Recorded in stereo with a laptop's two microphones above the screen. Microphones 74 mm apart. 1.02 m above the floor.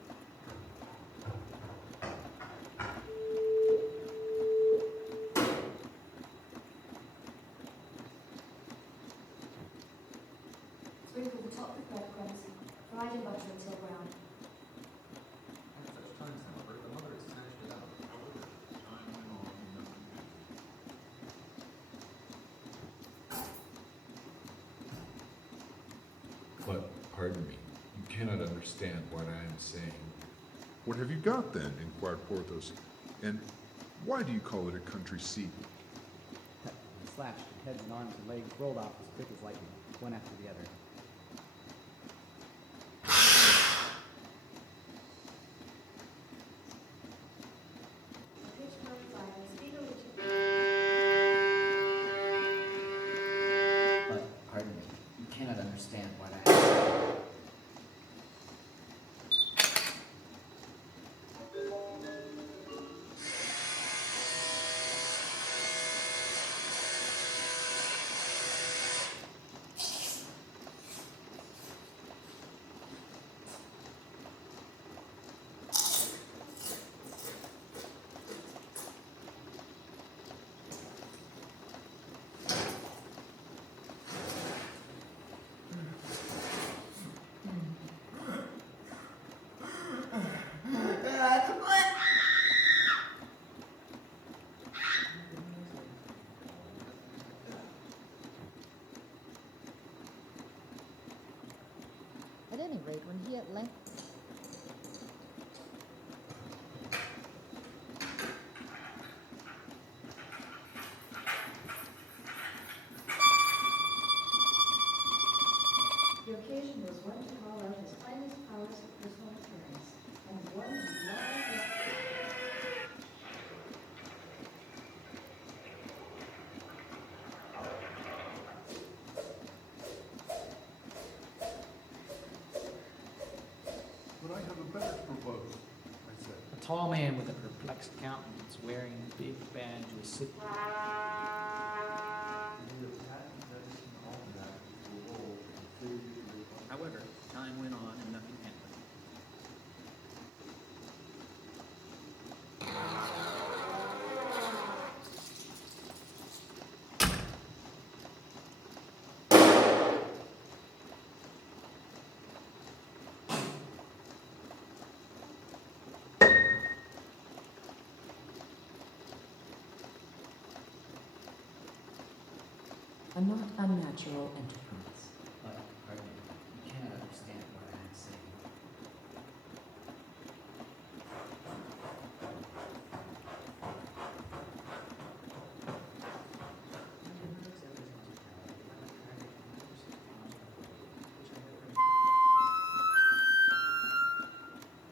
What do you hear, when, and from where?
0.5 s running footsteps: 40° left (ahead or behind), 8 m; by 2.9 s 35° left (ahead or behind), 6.5 m
3.0 s an alarm: 40° left (ahead or behind), 8 m
5.3 s a door slam: 45° left (ahead or behind), 2 m
11.1 s a woman speaking: 25° left (ahead or behind), 7.5 m
15.8 s a man speaking: 75° left (ahead or behind), 5.5 m
18.1 s a man speaking: 30° right (ahead or behind), 7 m
23.0 s cutlery clinking: 55° right (ahead or behind), 3.5 m
26.7 s a man speaking: 20° left (ahead or behind), 1.9 m
30.9 s a man speaking: 5° left (ahead or behind), 0.6 m
36.6 s a man speaking: 30° right (ahead or behind), 0.6 m
43.0 s a drill: 25° right (ahead or behind), 5.5 m
48.4 s a woman speaking: 25° right (ahead or behind), 4 m
50.2 s a violin: 75° left (ahead or behind), 3 m
54.1 s a man speaking: 45° left (ahead or behind), 2.0 m
56.5 s a clap: 65° right (ahead or behind), 2 m
59.3 s a camera shutter: 20° left (ahead or behind), 1.1 m
61.4 s a ringtone: 25° left (ahead or behind), 7 m
63.2 s hammering: 70° left (ahead or behind), 3.5 m
69.8 s chewing: 20° right (ahead or behind), 8.5 m
75.7 s chewing: 70° left (ahead or behind), 2.5 m
80.7 s a whoosh: 75° left (ahead or behind), 4.5 m
85.7 s crying: 70° right (ahead or behind), 3 m
91.9 s a scream: 30° right (ahead or behind), 5 m
95.1 s a man speaking: 10° right (ahead or behind), 8.5 m
97.4 s a gasp: 75° left (ahead or behind), 3.5 m
102.5 s a woman speaking: 70° right (ahead or behind), 0.6 m
103.9 s typing on a keyboard: 50° right (ahead or behind), 4 m
108.5 s keys jangling: 30° left (ahead or behind), 5 m
113.2 s a violin: 25° right (ahead or behind), 0.5 m
116.2 s a woman speaking: 15° left (ahead or behind), 9 m
120.6 s a squeak: 25° left (ahead or behind), 1.2 m
123.0 s a toilet flushing: 20° left (ahead or behind), 4.5 m
128.6 s a whoosh: 40° right (ahead or behind), 5.5 m
134.2 s a man speaking: 40° left (ahead or behind), 1.7 m
136.5 s a man speaking: 5° left (ahead or behind), 1.2 m
140.4 s a trumpet: 25° right (ahead or behind), 7 m
142.6 s a man speaking: 85° left, 4.5 m
146.7 s a man speaking: 25° right (ahead or behind), 1.9 m
152.6 s a zipper: 80° right, 1.8 m
155.0 s crumpling: 60° left (ahead or behind), 7 m
157.0 s a door slam: 5° right (ahead or behind), 1.8 m
159.3 s a clap: 70° right (ahead or behind), 2.0 m
163.3 s a snare drum: 5° right (ahead or behind), 9 m
166.2 s a piano: 45° left (ahead or behind), 0.8 m
173.2 s a woman speaking: 80° left, 1.2 m
175.4 s a man speaking: 10° right (ahead or behind), 5 m
181.1 s running footsteps: centre (ahead or behind), 9 m; by 186.9 s 20° right (ahead or behind), 3.5 m
187.0 s a man speaking: centre (ahead or behind), 3 m
191.8 s a flute: 45° right (ahead or behind), 1.1 m